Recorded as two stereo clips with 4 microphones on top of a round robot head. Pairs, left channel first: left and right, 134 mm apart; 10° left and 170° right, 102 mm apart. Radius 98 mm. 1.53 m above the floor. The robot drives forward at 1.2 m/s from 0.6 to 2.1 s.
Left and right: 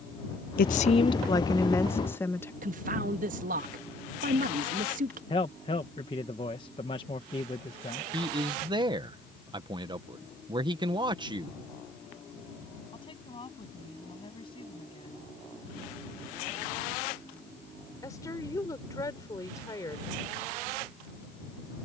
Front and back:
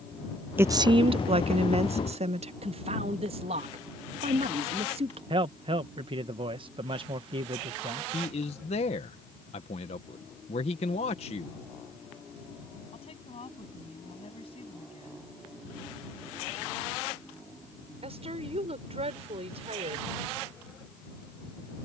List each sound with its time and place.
0.6 s a woman speaking: 115° left; by 2.5 s 170° left
2.6 s a man speaking: 125° right
5.3 s a man speaking: 155° left
8.1 s a man speaking: 30° right
12.9 s a woman speaking: 35° left
18.0 s a woman speaking: 160° left